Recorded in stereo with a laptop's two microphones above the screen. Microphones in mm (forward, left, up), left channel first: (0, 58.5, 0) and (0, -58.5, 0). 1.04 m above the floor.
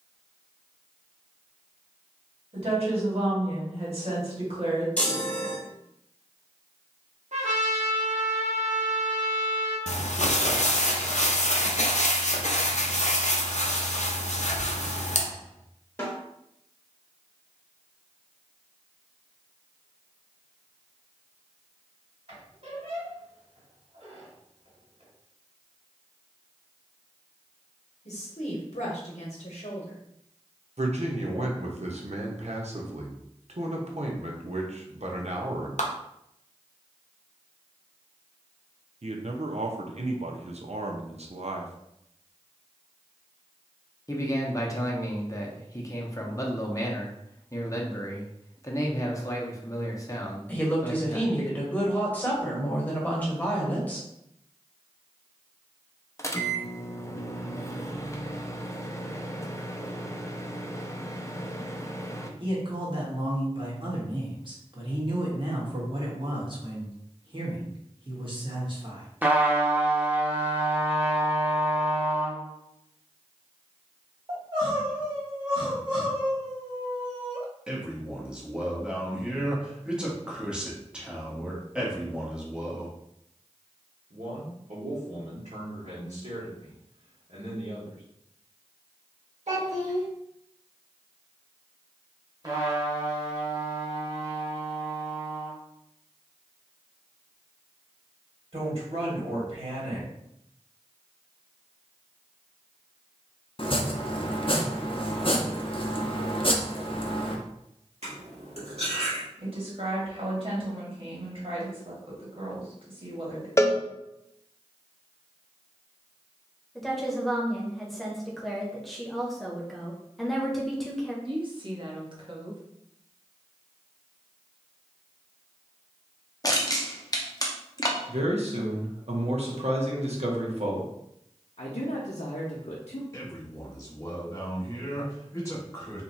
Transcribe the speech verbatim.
The Duchess of Omnium had since declared His sleeve brushed against her shoulder. Virginia went with this man passively to an appointment which, but an hour ago, he had never offered anybody his arm in his life. He began by telling me that he came from Ludlow Manor, near Ledbury. The name had a slightly familiar sound. He looked as if he needed a good hot supper more than a bunch of violets. He had called that longing by other names, but he knew it now for what it was when, hearing, he was satisfied. Everyone is well down here. It's a cursed town where everyone is well. One, a wolf woman, turned her head and stared at me, and then the others. Daddy. Don't run or panic. It described how a gentleman came and tried his luck with the girls to see whether they... The Duchess of Omnium had since declared that she also would go, and there were to be two cam- Do you see that old cove? Very soon, a more surprising discovery followed. I do not desire to put two... Everyone is well down here. It's a curse.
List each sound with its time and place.
2.5 s a woman speaking: 55° right (ahead or behind), 1.9 m
5.0 s a chime: 15° left (ahead or behind), 1.2 m
7.3 s a trumpet: 85° right, 0.9 m
9.9 s crumpling: 80° left, 0.5 m
16.0 s a snare drum: 20° left (ahead or behind), 1.3 m
22.3 s a squeak: 60° right (ahead or behind), 1.9 m
28.1 s a woman speaking: 65° left (ahead or behind), 0.9 m
30.8 s a man speaking: 70° right (ahead or behind), 0.7 m
35.8 s a clap: 75° left (ahead or behind), 0.7 m
39.0 s a man speaking: 65° right (ahead or behind), 0.6 m
44.1 s a man speaking: 25° left (ahead or behind), 0.7 m
50.5 s a woman speaking: 15° left (ahead or behind), 1.4 m
56.2 s a microwave: 25° left (ahead or behind), 0.5 m
62.4 s a man speaking: 45° right (ahead or behind), 1.4 m
69.2 s a trumpet: 15° right (ahead or behind), 0.8 m
74.3 s crying: 40° right (ahead or behind), 1.8 m
77.7 s a man speaking: 5° right (ahead or behind), 1.2 m
84.1 s a man speaking: 75° right (ahead or behind), 1.3 m
89.5 s a child speaking: 80° right, 1.3 m
92.4 s a trumpet: 35° right (ahead or behind), 0.9 m
98.5 s a woman speaking: 55° right (ahead or behind), 1.9 m
103.6 s chopping: 50° left (ahead or behind), 0.6 m
108.0 s cutlery clinking: 60° right (ahead or behind), 1.4 m
109.4 s a woman speaking: 55° right (ahead or behind), 2.0 m
113.6 s a cowbell: 25° left (ahead or behind), 0.5 m
116.8 s a woman speaking: centre (ahead or behind), 0.7 m
121.2 s a woman speaking: 45° right (ahead or behind), 1.1 m
126.4 s crushing: 30° left (ahead or behind), 0.7 m
128.1 s a man speaking: 65° right (ahead or behind), 1.0 m
131.6 s a man speaking: 65° left (ahead or behind), 0.6 m
133.1 s a man speaking: 25° left (ahead or behind), 1.6 m